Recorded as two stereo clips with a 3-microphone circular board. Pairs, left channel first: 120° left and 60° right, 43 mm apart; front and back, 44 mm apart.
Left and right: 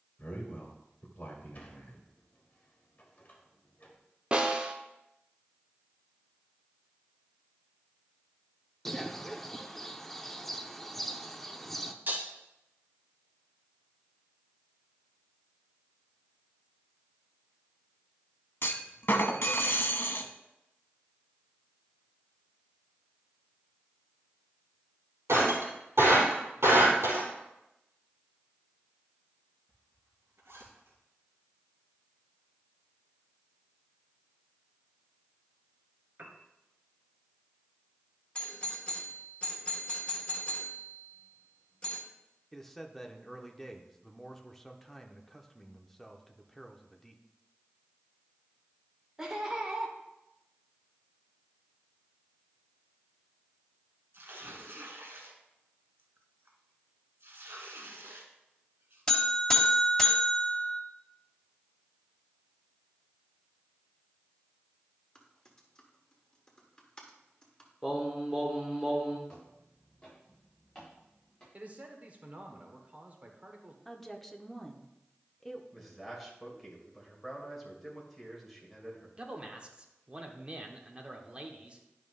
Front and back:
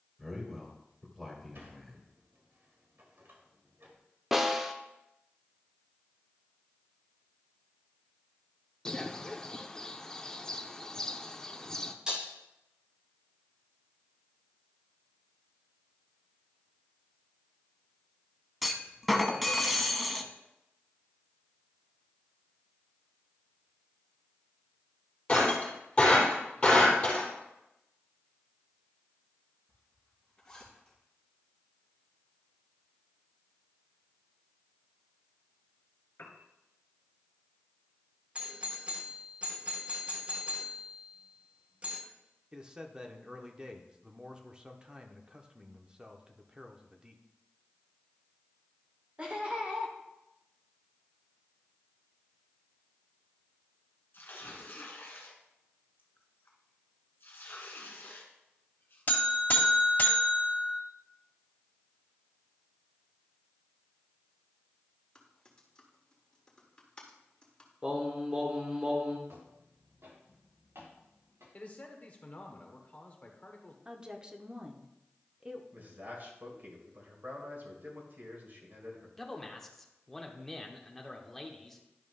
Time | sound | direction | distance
0.2 | a man speaking | 100° left | 1.4 m
1.5 | a sliding door | 165° left | 1.5 m
4.3 | a snare drum | 100° right | 0.8 m
8.8 | a bird | 40° left | 0.5 m
12.1 | breaking glass | 110° right | 4 m
18.6 | a clunk | 90° left | 0.7 m
25.3 | breaking glass | 65° right | 4 m
29.7 | a zipper | 75° right | 3 m
36.2 | a piano | 30° right | 1.1 m
38.4 | a doorbell | 155° left | 1.3 m
42.5 | a man speaking | 170° right | 0.7 m
49.2 | laughter | 130° right | 1.6 m
54.1 | tearing paper | 40° right | 1.4 m
59.1 | a buzzer | 45° left | 1.3 m
65.2 | typing on a keyboard | 55° left | 1.3 m
67.8 | singing | 130° right | 1.4 m
69.3 | footsteps | 165° right | 4.5 m
71.5 | a man speaking | 30° right | 1.1 m
73.8 | a woman speaking | 165° right | 0.7 m
75.7 | a man speaking | 150° right | 2 m
79.2 | a man speaking | 75° right | 0.9 m